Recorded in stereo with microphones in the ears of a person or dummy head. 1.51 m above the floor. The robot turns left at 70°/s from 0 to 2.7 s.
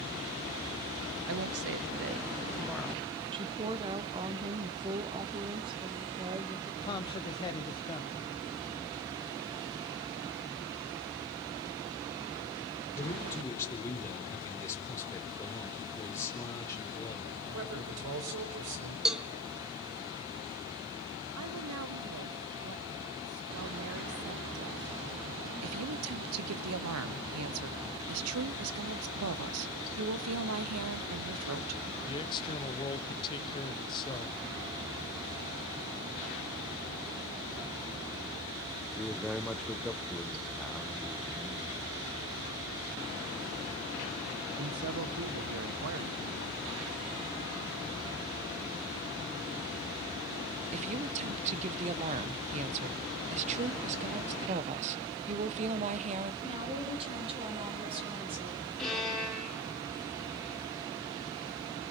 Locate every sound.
1.3 s a woman speaking: 80° right, 0.6 m; by 3.1 s straight behind, 0.6 m
3.3 s a woman speaking: 25° right (ahead or behind), 0.9 m
6.8 s a man speaking: 20° left (ahead or behind), 0.5 m
12.9 s a man speaking: 15° left (ahead or behind), 4.5 m
17.5 s a man speaking: 80° right, 5 m
19.1 s a cowbell: centre (ahead or behind), 0.6 m
21.4 s a woman speaking: 80° right, 0.9 m
25.6 s a woman speaking: 90° right, 0.8 m
32.1 s a man speaking: 25° left (ahead or behind), 0.9 m
39.0 s a man speaking: centre (ahead or behind), 0.6 m
44.6 s a man speaking: 65° right (ahead or behind), 0.8 m
50.7 s a woman speaking: 35° right (ahead or behind), 0.9 m
56.4 s a woman speaking: 35° right (ahead or behind), 8.5 m
58.8 s a violin: 5° left (ahead or behind), 8.5 m